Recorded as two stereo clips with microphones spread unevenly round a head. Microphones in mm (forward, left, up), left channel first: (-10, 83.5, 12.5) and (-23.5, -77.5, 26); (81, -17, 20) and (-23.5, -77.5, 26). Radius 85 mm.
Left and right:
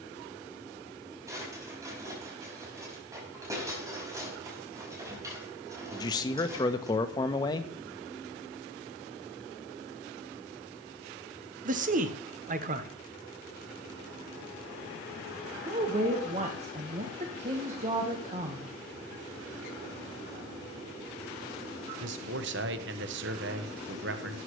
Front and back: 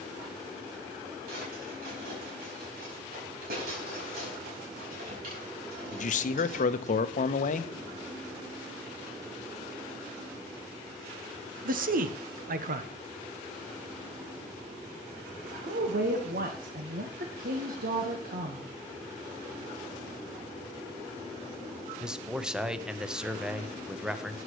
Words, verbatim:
Did you see her throw the chloroform away? The sea, I cried. Go away at once and let the king's daughter come. Miss Forsyte and the survey with reference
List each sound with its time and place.
1.3 s a drawer: 165° right, 5 m
5.9 s a man speaking: 15° left, 0.8 m
11.7 s a man speaking: 140° right, 1.1 m
15.6 s a woman speaking: 145° right, 1.5 m
22.0 s a man speaking: 65° right, 1.0 m